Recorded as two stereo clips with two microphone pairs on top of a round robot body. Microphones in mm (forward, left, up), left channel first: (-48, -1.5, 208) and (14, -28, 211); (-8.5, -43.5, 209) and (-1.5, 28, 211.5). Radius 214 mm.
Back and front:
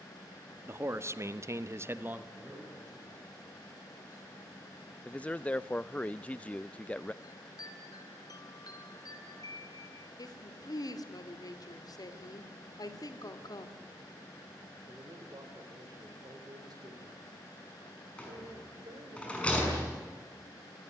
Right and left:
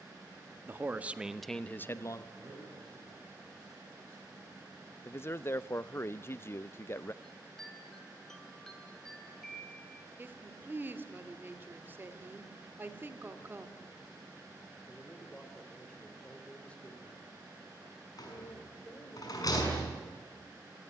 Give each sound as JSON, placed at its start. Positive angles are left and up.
{"t": 0.7, "sound": "a man speaking", "azimuth_deg": 30, "distance_m": 1.9}
{"t": 2.4, "sound": "a man speaking", "azimuth_deg": 45, "distance_m": 7.5}
{"t": 5.0, "sound": "a man speaking", "azimuth_deg": -140, "distance_m": 0.8}
{"t": 7.2, "sound": "a chime", "azimuth_deg": 180, "distance_m": 3.0}
{"t": 10.2, "sound": "a woman speaking", "azimuth_deg": 145, "distance_m": 2.5}
{"t": 14.9, "sound": "a man speaking", "azimuth_deg": -20, "distance_m": 3.5}
{"t": 18.2, "sound": "a rattle", "azimuth_deg": -130, "distance_m": 6.5}